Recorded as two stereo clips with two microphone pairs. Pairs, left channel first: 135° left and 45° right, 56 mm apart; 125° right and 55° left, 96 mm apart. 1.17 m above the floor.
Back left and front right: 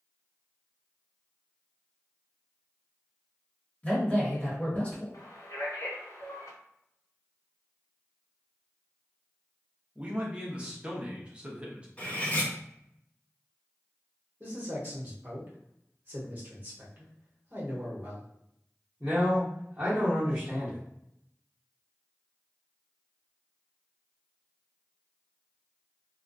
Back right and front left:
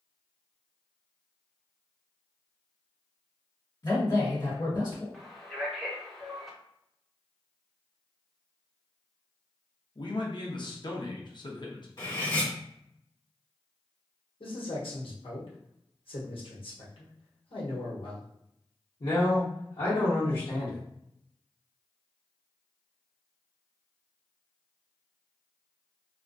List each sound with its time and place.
3.8 s a man speaking: 165° right, 1.6 m
5.1 s a man speaking: 145° left, 1.0 m
9.9 s a man speaking: 110° right, 0.7 m
12.0 s cutlery clinking: 165° right, 1.6 m
14.4 s a man speaking: 105° right, 1.0 m
19.0 s a man speaking: 110° right, 1.0 m